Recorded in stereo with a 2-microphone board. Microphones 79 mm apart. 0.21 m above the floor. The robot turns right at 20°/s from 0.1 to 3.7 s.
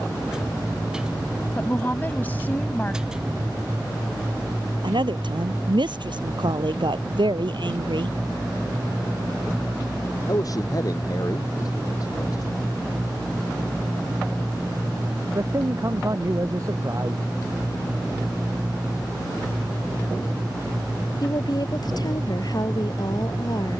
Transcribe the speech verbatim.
But Muhammad was soon martyred. Another time, Mistress Macaulay got very angry. How was she heading, Mary? The thing comes on you as a surprise. You will be able to tell her how we all are.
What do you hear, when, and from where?
1.6 s a woman speaking: 20° left (ahead or behind)
4.8 s a woman speaking: 75° right (ahead or behind)
10.3 s a man speaking: 45° left (ahead or behind)
15.3 s a man speaking: 45° right (ahead or behind)
21.2 s a woman speaking: 55° left (ahead or behind)